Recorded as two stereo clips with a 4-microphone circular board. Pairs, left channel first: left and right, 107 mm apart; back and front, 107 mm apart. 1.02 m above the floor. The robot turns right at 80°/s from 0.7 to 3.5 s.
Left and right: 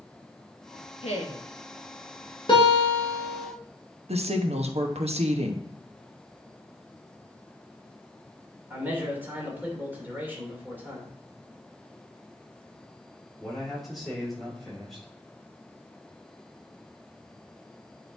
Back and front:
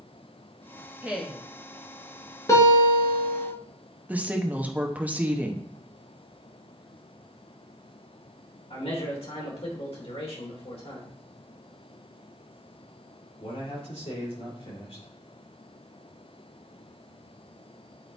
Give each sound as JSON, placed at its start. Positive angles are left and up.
{"t": 1.0, "sound": "a woman speaking", "azimuth_deg": 75, "distance_m": 1.3}
{"t": 2.5, "sound": "a guitar", "azimuth_deg": 125, "distance_m": 2.0}
{"t": 4.1, "sound": "a woman speaking", "azimuth_deg": -75, "distance_m": 1.0}
{"t": 8.7, "sound": "a man speaking", "azimuth_deg": -160, "distance_m": 3.0}
{"t": 13.4, "sound": "a man speaking", "azimuth_deg": 180, "distance_m": 3.5}